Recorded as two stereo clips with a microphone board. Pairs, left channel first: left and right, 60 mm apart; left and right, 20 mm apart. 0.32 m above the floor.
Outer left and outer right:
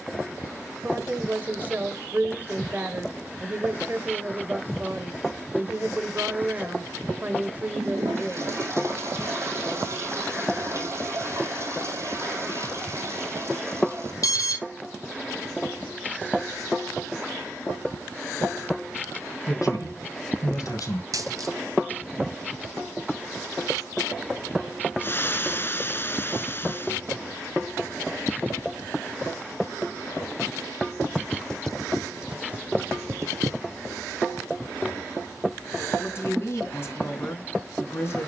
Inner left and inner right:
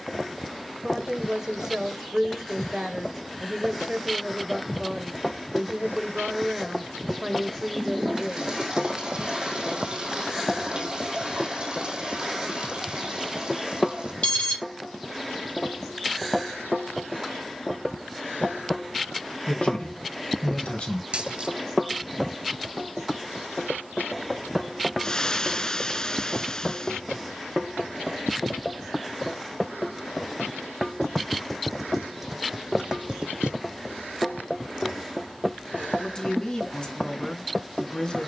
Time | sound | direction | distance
0.8 | a woman speaking | 30° right (ahead or behind) | 0.9 m
7.7 | a toilet flushing | 45° right (ahead or behind) | 2 m
14.2 | an alarm | 65° left (ahead or behind) | 4.5 m
19.5 | a man speaking | 65° left (ahead or behind) | 4 m
21.1 | a dropped coin | 70° right (ahead or behind) | 1.6 m
25.0 | frying | 35° left (ahead or behind) | 0.8 m
31.0 | footsteps | 20° left (ahead or behind) | 1.3 m
36.0 | a woman speaking | 45° left (ahead or behind) | 3 m